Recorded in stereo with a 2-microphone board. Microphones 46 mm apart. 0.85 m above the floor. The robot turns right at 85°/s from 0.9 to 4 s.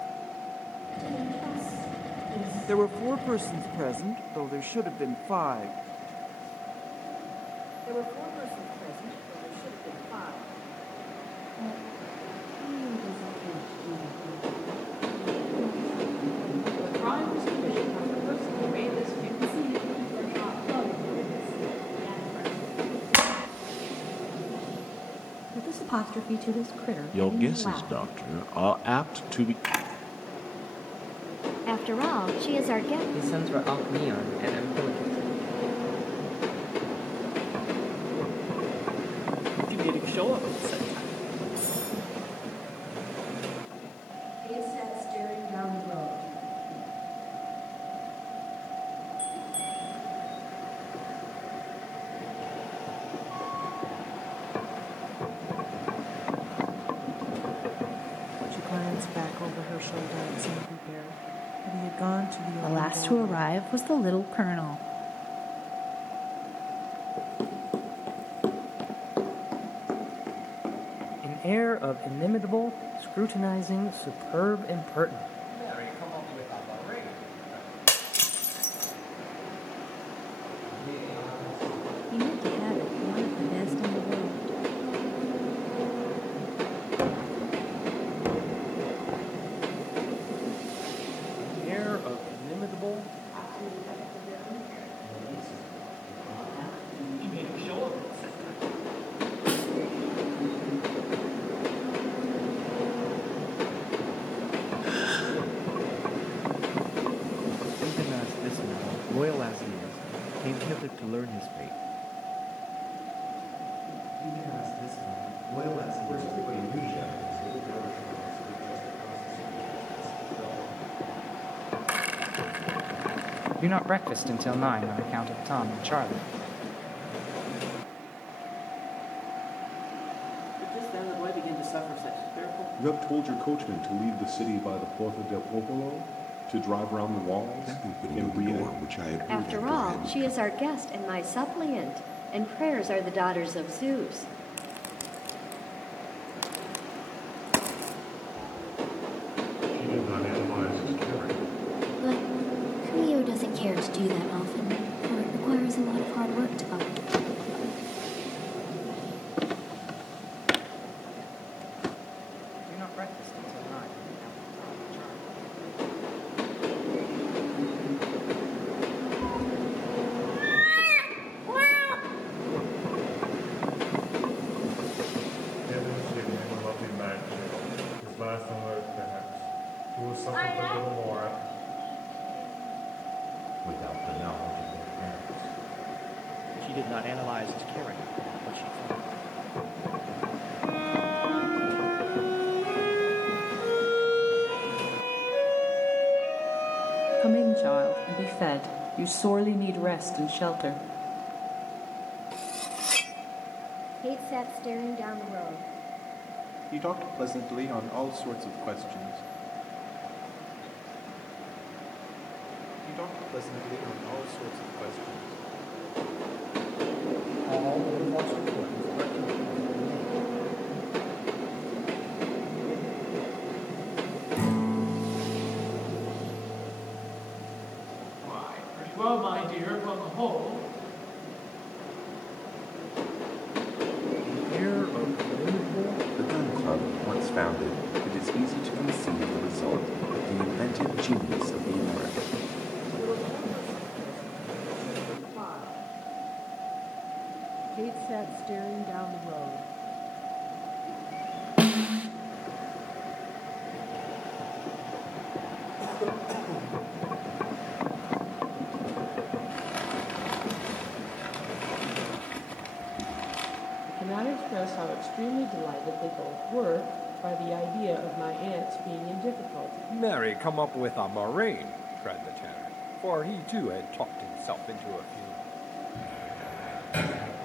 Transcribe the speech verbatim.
There were four persons present, though there should have been five. There were four persons present, though there should have been five. The crime was committed by the person who made this picture. With this apostrophe to this critter. Your guesses, Doctor, are apt to be. After all, she is our guest. These sons were Alcmeon and Amphilochus. You didn't show up at the same time. He sat staring down the road. She glanced back over her shoulder and seemed prepared. But he had gone to the, the last to arrive was the little colonel. An air of inimitable, scrutinizing, superb impertinence. He meant to have it, one of the best in the world. Loyal as he is, came hither to learn his fate. Even as this man, loyal as he is, do not breakfast until nine on account of Tom and Charlie. But just then the boy began to suffer such fearful. You have told your coachman to leave the city by the Porta del Popolo? To drive around the walls and the door, which I had After all, she is our guest and my suppliant, and prayers are the daughters of Zeus. She did not analyze his character. But Cleo doesn't care to do that often, for it requires a lot of hard work to follow. Do not breakfast until nine. Without the knowledge of their parents. She did not analyze his character, but she thought. Come in, child, and be fed. You sorely need rest and shelter. Kate sat staring down the road. He talked pleasantly on all sorts of questions. He talked pleasantly on all sorts of questions. All the most important questions. Why, pretty well, my dear, upon the whole. The air of the Gun Club, once founded, it is easy to conceive the result of the inventive genius of the American. Kate sat staring down the road. I cannot express how extremely delighted they both were by the idea of my aunt's being in difficulty. Mary, come up with a murrain, cried the tanner, for he too had talked himself into a fume.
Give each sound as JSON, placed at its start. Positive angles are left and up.
{"t": 1.0, "sound": "a woman speaking", "azimuth_deg": -170, "distance_m": 3.5}
{"t": 2.7, "sound": "a woman speaking", "azimuth_deg": -175, "distance_m": 0.5}
{"t": 7.9, "sound": "a woman speaking", "side_deg": -45, "distance_m": 4.0}
{"t": 11.6, "sound": "a woman speaking", "side_deg": -40, "distance_m": 1.5}
{"t": 16.8, "sound": "a woman speaking", "side_deg": -15, "distance_m": 3.5}
{"t": 19.4, "sound": "a woman speaking", "side_deg": -45, "distance_m": 2.0}
{"t": 23.1, "sound": "a clap", "side_deg": -45, "distance_m": 0.9}
{"t": 25.6, "sound": "a woman speaking", "side_deg": 20, "distance_m": 1.1}
{"t": 27.1, "sound": "a man speaking", "side_deg": 20, "distance_m": 0.5}
{"t": 29.6, "sound": "a camera shutter", "side_deg": -5, "distance_m": 2.0}
{"t": 31.7, "sound": "a woman speaking", "side_deg": 25, "distance_m": 0.7}
{"t": 33.1, "sound": "a man speaking", "side_deg": -20, "distance_m": 1.0}
{"t": 39.7, "sound": "a woman speaking", "side_deg": -60, "distance_m": 1.4}
{"t": 41.6, "sound": "cutlery clinking", "side_deg": 25, "distance_m": 6.5}
{"t": 44.4, "sound": "a woman speaking", "side_deg": -5, "distance_m": 8.5}
{"t": 49.2, "sound": "a bell", "side_deg": -25, "distance_m": 0.6}
{"t": 53.3, "sound": "a squeak", "side_deg": -55, "distance_m": 3.5}
{"t": 58.5, "sound": "a woman speaking", "side_deg": -50, "distance_m": 0.9}
{"t": 62.6, "sound": "a woman speaking", "side_deg": 40, "distance_m": 0.5}
{"t": 67.2, "sound": "running footsteps", "side_deg": 50, "distance_m": 1.9}
{"t": 71.2, "sound": "a man speaking", "side_deg": 55, "distance_m": 0.6}
{"t": 75.5, "sound": "a man speaking", "side_deg": 65, "distance_m": 4.0}
{"t": 77.9, "sound": "breaking glass", "side_deg": 65, "distance_m": 1.4}
{"t": 80.6, "sound": "a man speaking", "side_deg": 80, "distance_m": 8.5}
{"t": 82.1, "sound": "a woman speaking", "side_deg": 0, "distance_m": 0.6}
{"t": 87.0, "sound": "a gunshot", "side_deg": -50, "distance_m": 0.6}
{"t": 91.4, "sound": "a man speaking", "side_deg": -5, "distance_m": 1.2}
{"t": 93.3, "sound": "a woman speaking", "side_deg": 30, "distance_m": 9.0}
{"t": 95.0, "sound": "a man speaking", "side_deg": 15, "distance_m": 7.5}
{"t": 97.2, "sound": "a woman speaking", "side_deg": -30, "distance_m": 5.5}
{"t": 99.5, "sound": "a snare drum", "side_deg": 35, "distance_m": 1.2}
{"t": 104.8, "sound": "a gasp", "side_deg": -5, "distance_m": 6.5}
{"t": 107.8, "sound": "a man speaking", "side_deg": -30, "distance_m": 0.6}
{"t": 114.2, "sound": "a man speaking", "side_deg": 75, "distance_m": 7.0}
{"t": 116.1, "sound": "a man speaking", "side_deg": 65, "distance_m": 9.0}
{"t": 121.9, "sound": "a rattle", "side_deg": -35, "distance_m": 0.6}
{"t": 123.6, "sound": "a man speaking", "side_deg": -30, "distance_m": 0.8}
{"t": 130.6, "sound": "a man speaking", "side_deg": 70, "distance_m": 1.8}
{"t": 132.8, "sound": "a man speaking", "side_deg": 15, "distance_m": 1.2}
{"t": 137.7, "sound": "a man speaking", "side_deg": -5, "distance_m": 1.3}
{"t": 139.3, "sound": "a woman speaking", "side_deg": -20, "distance_m": 1.3}
{"t": 144.6, "sound": "a crack", "side_deg": -60, "distance_m": 1.6}
{"t": 148.4, "sound": "a cat meowing", "side_deg": -60, "distance_m": 2.5}
{"t": 149.7, "sound": "a man speaking", "side_deg": -40, "distance_m": 7.0}
{"t": 152.0, "sound": "a woman speaking", "side_deg": -10, "distance_m": 1.9}
{"t": 157.0, "sound": "a drawer", "side_deg": 5, "distance_m": 0.6}
{"t": 162.7, "sound": "a man speaking", "side_deg": 30, "distance_m": 1.4}
{"t": 169.2, "sound": "a cat meowing", "side_deg": -40, "distance_m": 1.3}
{"t": 175.7, "sound": "a man speaking", "side_deg": -50, "distance_m": 3.0}
{"t": 180.3, "sound": "a child speaking", "side_deg": 45, "distance_m": 1.3}
{"t": 183.6, "sound": "a man speaking", "side_deg": -80, "distance_m": 3.5}
{"t": 186.6, "sound": "a man speaking", "side_deg": -40, "distance_m": 0.6}
{"t": 190.6, "sound": "a violin", "side_deg": 70, "distance_m": 6.5}
{"t": 197.2, "sound": "a woman speaking", "side_deg": 60, "distance_m": 1.2}
{"t": 202.3, "sound": "cutlery clinking", "side_deg": 15, "distance_m": 0.5}
{"t": 204.0, "sound": "a woman speaking", "side_deg": -30, "distance_m": 1.5}
{"t": 206.7, "sound": "a man speaking", "side_deg": -20, "distance_m": 1.7}
{"t": 212.8, "sound": "a man speaking", "side_deg": 5, "distance_m": 2.5}
{"t": 217.5, "sound": "a man speaking", "side_deg": -60, "distance_m": 4.0}
{"t": 224.4, "sound": "a guitar", "side_deg": 50, "distance_m": 8.5}
{"t": 228.2, "sound": "a woman speaking", "side_deg": 0, "distance_m": 7.5}
{"t": 234.2, "sound": "a man speaking", "side_deg": 15, "distance_m": 1.1}
{"t": 236.2, "sound": "a man speaking", "side_deg": 5, "distance_m": 1.9}
{"t": 243.0, "sound": "a woman speaking", "side_deg": -60, "distance_m": 3.0}
{"t": 247.8, "sound": "a woman speaking", "side_deg": -35, "distance_m": 0.8}
{"t": 251.6, "sound": "a snare drum", "side_deg": -35, "distance_m": 1.0}
{"t": 255.8, "sound": "a cough", "side_deg": 75, "distance_m": 2.5}
{"t": 259.5, "sound": "crumpling", "side_deg": 30, "distance_m": 2.5}
{"t": 263.9, "sound": "a woman speaking", "side_deg": 5, "distance_m": 1.1}
{"t": 269.9, "sound": "a man speaking", "side_deg": 45, "distance_m": 0.5}
{"t": 275.9, "sound": "a cupboard door", "side_deg": 40, "distance_m": 5.5}